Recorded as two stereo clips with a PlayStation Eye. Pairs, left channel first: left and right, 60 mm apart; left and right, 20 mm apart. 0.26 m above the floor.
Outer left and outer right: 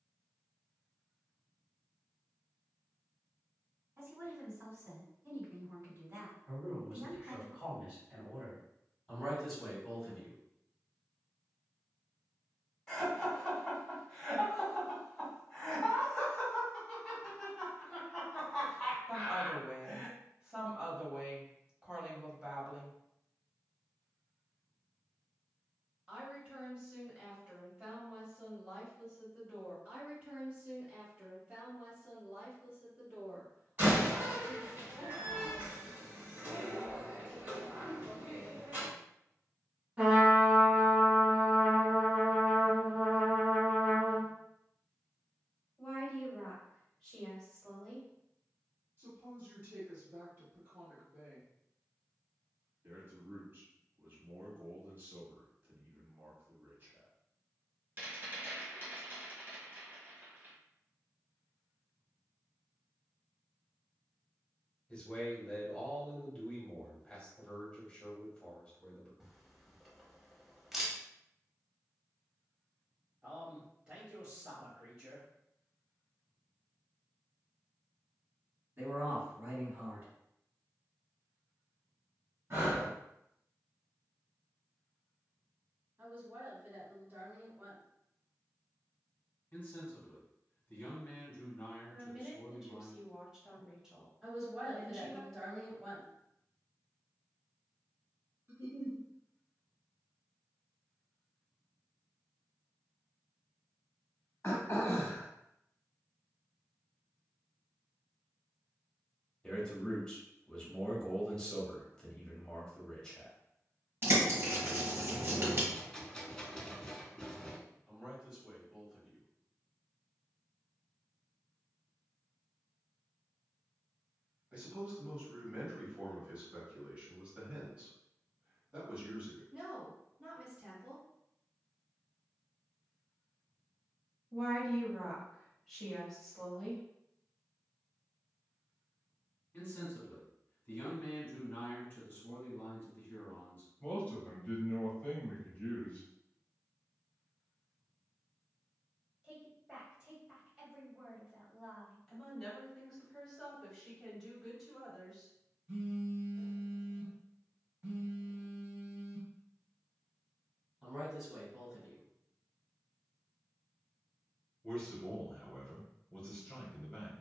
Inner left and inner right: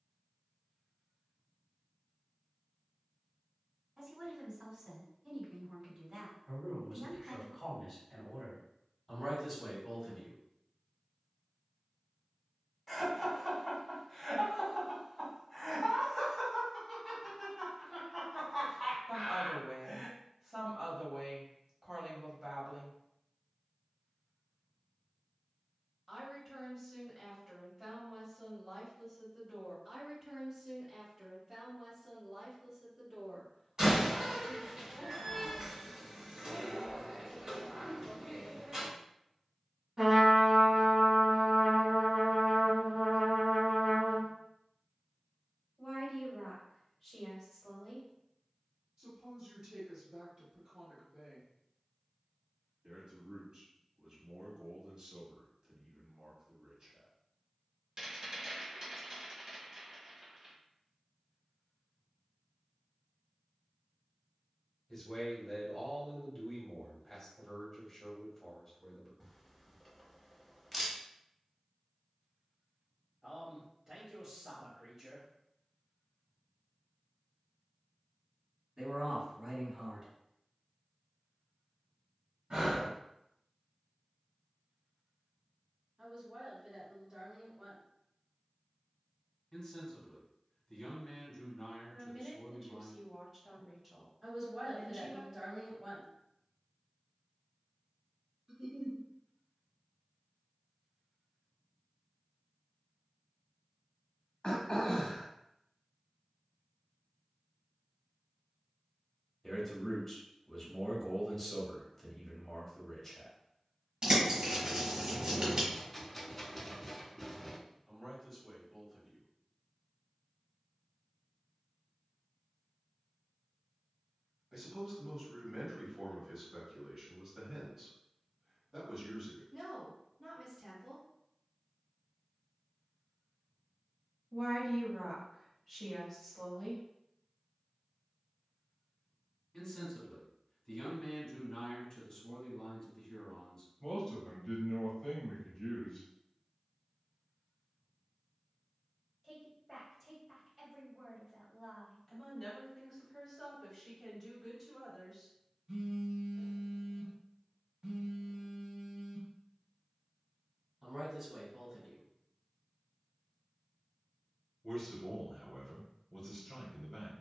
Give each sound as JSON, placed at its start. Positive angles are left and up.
{"t": 4.0, "sound": "a woman speaking", "side_deg": -50, "distance_m": 1.9}
{"t": 6.5, "sound": "a man speaking", "side_deg": -20, "distance_m": 1.4}
{"t": 9.1, "sound": "a man speaking", "side_deg": 0, "distance_m": 1.7}
{"t": 12.9, "sound": "laughter", "side_deg": 15, "distance_m": 1.5}
{"t": 19.1, "sound": "a woman speaking", "side_deg": -15, "distance_m": 1.1}
{"t": 26.1, "sound": "a woman speaking", "side_deg": -20, "distance_m": 1.1}
{"t": 29.9, "sound": "a woman speaking", "side_deg": -30, "distance_m": 1.3}
{"t": 33.8, "sound": "a door slam", "side_deg": -35, "distance_m": 1.7}
{"t": 40.0, "sound": "a trumpet", "side_deg": -25, "distance_m": 1.1}
{"t": 45.8, "sound": "a woman speaking", "side_deg": 10, "distance_m": 1.5}
{"t": 49.0, "sound": "a woman speaking", "side_deg": -40, "distance_m": 1.6}
{"t": 52.8, "sound": "a man speaking", "side_deg": -40, "distance_m": 1.3}
{"t": 58.0, "sound": "a rattle", "side_deg": -40, "distance_m": 1.2}
{"t": 64.9, "sound": "a man speaking", "side_deg": 20, "distance_m": 1.1}
{"t": 69.2, "sound": "a camera shutter", "side_deg": 0, "distance_m": 0.7}
{"t": 73.2, "sound": "a man speaking", "side_deg": -25, "distance_m": 1.1}
{"t": 78.8, "sound": "a man speaking", "side_deg": -40, "distance_m": 1.9}
{"t": 82.5, "sound": "breathing", "side_deg": -50, "distance_m": 1.7}
{"t": 86.0, "sound": "a woman speaking", "side_deg": -40, "distance_m": 1.5}
{"t": 89.5, "sound": "a man speaking", "side_deg": 35, "distance_m": 1.3}
{"t": 91.9, "sound": "a woman speaking", "side_deg": -10, "distance_m": 1.0}
{"t": 94.2, "sound": "a woman speaking", "side_deg": 0, "distance_m": 1.6}
{"t": 98.5, "sound": "a giggle", "side_deg": -50, "distance_m": 1.7}
{"t": 104.4, "sound": "throat clearing", "side_deg": 50, "distance_m": 0.9}
{"t": 109.4, "sound": "a man speaking", "side_deg": 15, "distance_m": 1.0}
{"t": 114.0, "sound": "a bird", "side_deg": -45, "distance_m": 1.1}
{"t": 115.7, "sound": "a rattle", "side_deg": 15, "distance_m": 0.6}
{"t": 117.9, "sound": "a man speaking", "side_deg": -10, "distance_m": 1.2}
{"t": 124.5, "sound": "a man speaking", "side_deg": -25, "distance_m": 1.2}
{"t": 129.5, "sound": "a woman speaking", "side_deg": -20, "distance_m": 1.2}
{"t": 134.3, "sound": "a woman speaking", "side_deg": 5, "distance_m": 0.9}
{"t": 139.5, "sound": "a man speaking", "side_deg": 30, "distance_m": 1.2}
{"t": 143.8, "sound": "a man speaking", "side_deg": 30, "distance_m": 1.0}
{"t": 149.2, "sound": "a woman speaking", "side_deg": -15, "distance_m": 1.3}
{"t": 152.1, "sound": "a woman speaking", "side_deg": 5, "distance_m": 1.5}
{"t": 155.7, "sound": "a phone buzzing", "side_deg": -55, "distance_m": 1.8}
{"t": 160.8, "sound": "a man speaking", "side_deg": -5, "distance_m": 1.4}
{"t": 164.6, "sound": "a man speaking", "side_deg": 15, "distance_m": 1.1}